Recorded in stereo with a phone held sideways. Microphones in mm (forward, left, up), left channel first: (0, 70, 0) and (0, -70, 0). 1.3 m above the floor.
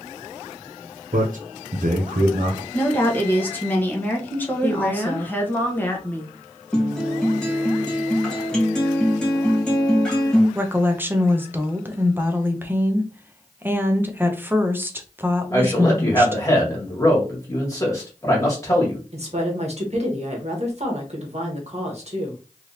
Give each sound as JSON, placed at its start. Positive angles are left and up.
{"t": 1.1, "sound": "a man speaking", "side_deg": -70, "distance_m": 0.8}
{"t": 2.7, "sound": "a woman speaking", "side_deg": 15, "distance_m": 1.1}
{"t": 4.6, "sound": "a woman speaking", "side_deg": 15, "distance_m": 1.0}
{"t": 6.7, "sound": "a guitar", "side_deg": 5, "distance_m": 1.4}
{"t": 10.6, "sound": "a woman speaking", "side_deg": -15, "distance_m": 0.7}
{"t": 15.5, "sound": "a man speaking", "side_deg": 20, "distance_m": 1.8}
{"t": 19.1, "sound": "a woman speaking", "side_deg": -50, "distance_m": 1.3}